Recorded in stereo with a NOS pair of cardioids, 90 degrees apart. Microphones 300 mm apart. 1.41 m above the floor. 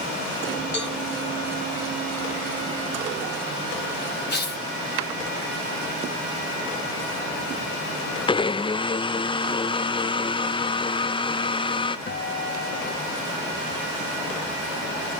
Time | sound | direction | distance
0.7 | a cowbell | 40° left | 7.5 m
4.3 | tearing paper | 35° left | 6 m
8.3 | a blender | 20° left | 0.6 m
12.1 | a guitar | 30° left | 1.2 m